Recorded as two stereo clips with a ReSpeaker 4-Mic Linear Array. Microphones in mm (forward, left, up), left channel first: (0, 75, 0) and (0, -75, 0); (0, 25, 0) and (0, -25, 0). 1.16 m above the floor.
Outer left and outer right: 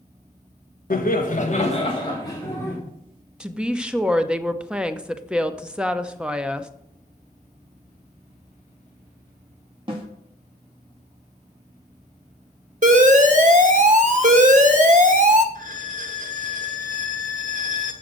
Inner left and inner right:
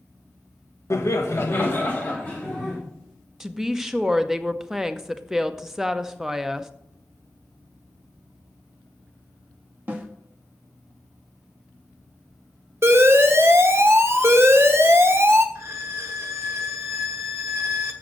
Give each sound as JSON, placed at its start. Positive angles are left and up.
{"t": 0.9, "sound": "laughter", "side_deg": 75, "distance_m": 1.4}
{"t": 3.4, "sound": "a woman speaking", "side_deg": -5, "distance_m": 0.8}
{"t": 9.9, "sound": "a snare drum", "side_deg": -35, "distance_m": 1.6}
{"t": 12.8, "sound": "an alarm", "side_deg": -55, "distance_m": 1.1}
{"t": 15.6, "sound": "a violin", "side_deg": -60, "distance_m": 1.1}